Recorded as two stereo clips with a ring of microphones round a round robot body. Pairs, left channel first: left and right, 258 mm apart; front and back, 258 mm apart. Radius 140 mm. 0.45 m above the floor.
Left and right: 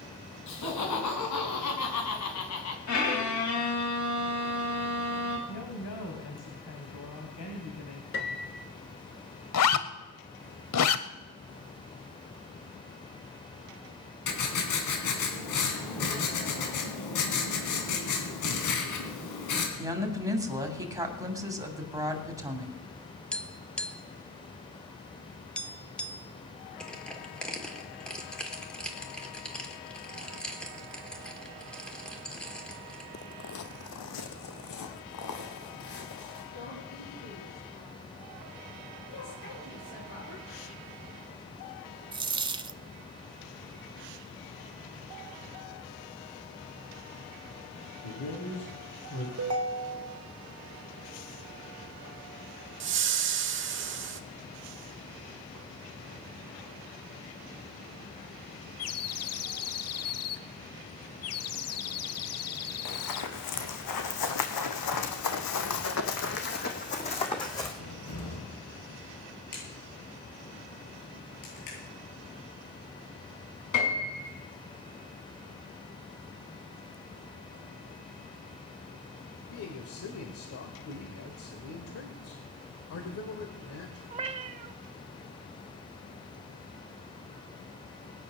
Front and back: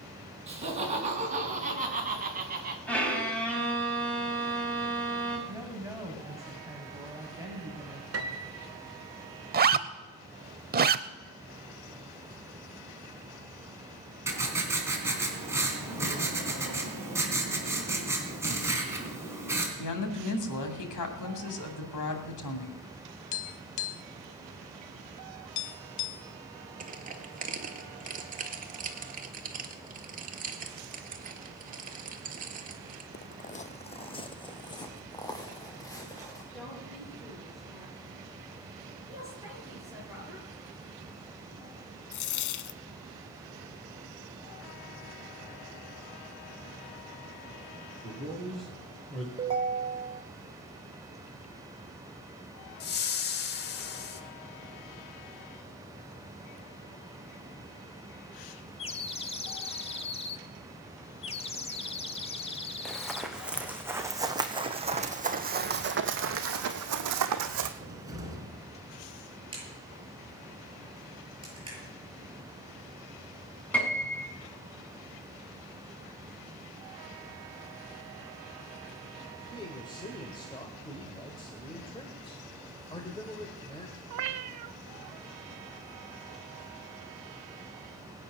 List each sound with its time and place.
0.5 s laughter: 115° left, 5.5 m; by 2.8 s 130° left, 4 m
2.9 s a violin: 85° left, 4 m
5.5 s a woman speaking: 105° left, 2.5 m
8.1 s a piano: 145° left, 1.0 m
9.5 s a zipper: 125° left, 0.8 m
14.3 s writing: 100° left, 3 m
19.8 s a woman speaking: 15° right, 2.5 m
23.3 s tapping: 5° left, 0.9 m
26.8 s crushing: 175° left, 1.5 m
33.1 s footsteps: 45° left, 0.7 m; by 36.4 s 80° left, 4 m
36.5 s a woman speaking: 90° left, 9.5 m
39.1 s a woman speaking: 100° left, 7 m
42.1 s a dropped coin: 20° right, 0.6 m
48.0 s a man speaking: 90° left, 7.5 m
49.4 s a ringtone: 115° right, 1.1 m
52.8 s a whoosh: 50° right, 0.9 m
58.8 s a bird: 65° left, 1.1 m
62.9 s running footsteps: 90° left, 2.5 m; by 67.7 s 170° left, 1.8 m
67.8 s a cupboard door: 105° left, 2.5 m
69.5 s a crack: 110° left, 9 m
73.7 s a piano: 85° left, 5 m
79.5 s a man speaking: 70° left, 1.5 m
84.1 s a cat meowing: 155° right, 0.5 m